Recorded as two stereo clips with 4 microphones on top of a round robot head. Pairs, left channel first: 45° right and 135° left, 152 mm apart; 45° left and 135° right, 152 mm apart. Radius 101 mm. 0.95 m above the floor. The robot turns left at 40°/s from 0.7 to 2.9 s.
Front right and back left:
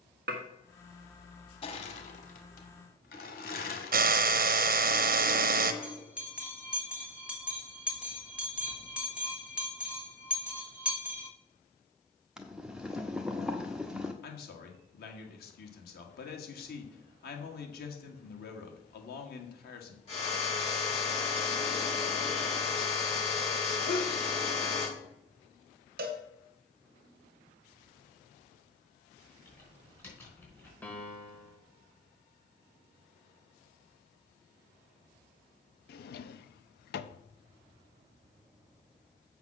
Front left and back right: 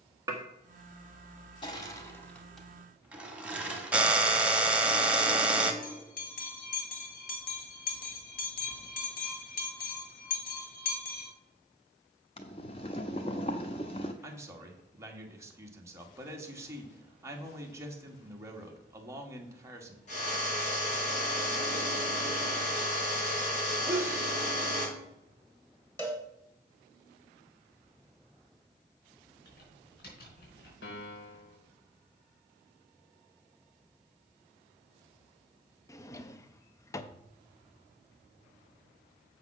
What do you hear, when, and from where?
0.3 s dishes clattering: 155° left, 1.3 m
1.6 s crushing: 5° right, 1.0 m; by 4.6 s 55° right, 1.0 m
3.9 s a drill: 145° left, 0.8 m
5.8 s a bell: 55° left, 1.6 m
12.4 s boiling: 50° left, 0.5 m
14.2 s a man speaking: 60° right, 1.7 m
20.1 s a drill: 5° left, 5.5 m
23.9 s a sneeze: 60° right, 2.5 m
26.0 s a cowbell: 125° left, 1.1 m
29.4 s typing on a keyboard: 30° left, 5 m
30.8 s a piano: 35° left, 1.7 m
35.9 s a drawer: 25° right, 0.5 m